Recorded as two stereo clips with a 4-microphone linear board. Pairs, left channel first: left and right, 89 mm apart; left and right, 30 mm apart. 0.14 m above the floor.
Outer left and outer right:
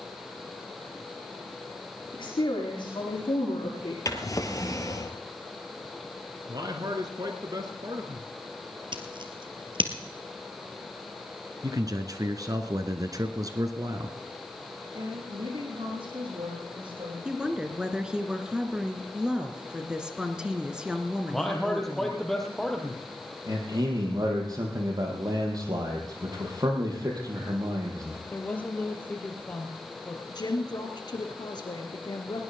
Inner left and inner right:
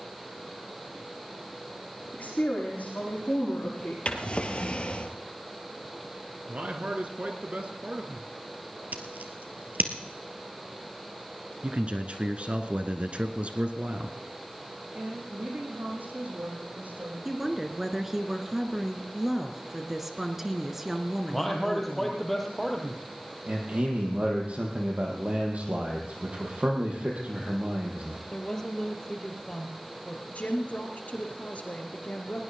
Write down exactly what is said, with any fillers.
Experience on corner of gate. My heart is quite the best part of me. You can judge for yourself whether the trip was worthwhile. He wondered whether he were harboring love for this spontaneous young woman. My heart is quite the best part of me. Aunt Amy muttered something about landslides, which were firmly fixed in her mind. There was a low-figured thumb that Jim dropped to the causeway and began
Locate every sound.
2.1 s a woman speaking: 60° left (ahead or behind), 8.5 m
4.0 s a drawer: 40° left (ahead or behind), 1.7 m
6.5 s a man speaking: 45° right (ahead or behind), 2 m
8.9 s scissors: 65° right (ahead or behind), 1.9 m
11.6 s a man speaking: 45° right (ahead or behind), 1.7 m
14.9 s a woman speaking: 70° right (ahead or behind), 7 m
17.2 s a woman speaking: 10° right (ahead or behind), 2.0 m
21.3 s a man speaking: 5° left (ahead or behind), 4 m
23.5 s a man speaking: 50° right (ahead or behind), 5 m
28.3 s a woman speaking: 20° left (ahead or behind), 3.5 m
30.3 s a woman speaking: 55° left (ahead or behind), 3 m